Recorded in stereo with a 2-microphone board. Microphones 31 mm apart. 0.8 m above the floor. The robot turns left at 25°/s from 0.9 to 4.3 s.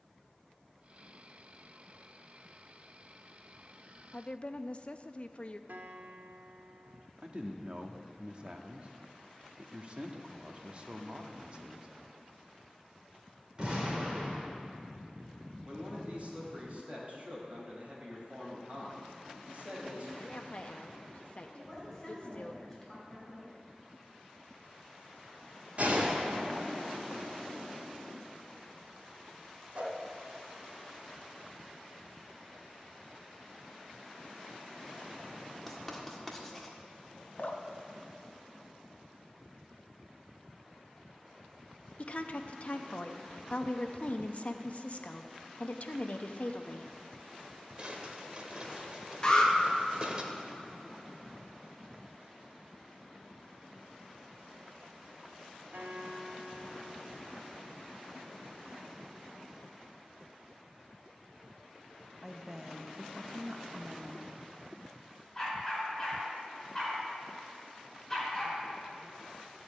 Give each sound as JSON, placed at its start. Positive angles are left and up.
{"t": 4.1, "sound": "a woman speaking", "side_deg": 40, "distance_m": 0.5}
{"t": 5.7, "sound": "a guitar", "side_deg": -85, "distance_m": 1.1}
{"t": 7.2, "sound": "a man speaking", "side_deg": -35, "distance_m": 1.1}
{"t": 13.6, "sound": "an explosion", "side_deg": -25, "distance_m": 3.0}
{"t": 15.7, "sound": "a man speaking", "side_deg": -40, "distance_m": 4.0}
{"t": 20.2, "sound": "a woman speaking", "side_deg": 40, "distance_m": 0.6}
{"t": 21.5, "sound": "a woman speaking", "side_deg": 10, "distance_m": 5.0}
{"t": 25.8, "sound": "a gunshot", "side_deg": -55, "distance_m": 2.0}
{"t": 29.8, "sound": "a whoosh", "side_deg": -45, "distance_m": 2.0}
{"t": 35.7, "sound": "writing", "side_deg": 5, "distance_m": 1.6}
{"t": 37.4, "sound": "dripping", "side_deg": 65, "distance_m": 1.2}
{"t": 42.0, "sound": "a woman speaking", "side_deg": 45, "distance_m": 0.8}
{"t": 47.8, "sound": "a drawer", "side_deg": -30, "distance_m": 1.4}
{"t": 49.2, "sound": "an alarm", "side_deg": 20, "distance_m": 1.7}
{"t": 55.7, "sound": "a guitar", "side_deg": -75, "distance_m": 3.0}
{"t": 62.2, "sound": "a woman speaking", "side_deg": -20, "distance_m": 0.6}
{"t": 65.3, "sound": "a dog barking", "side_deg": 10, "distance_m": 4.0}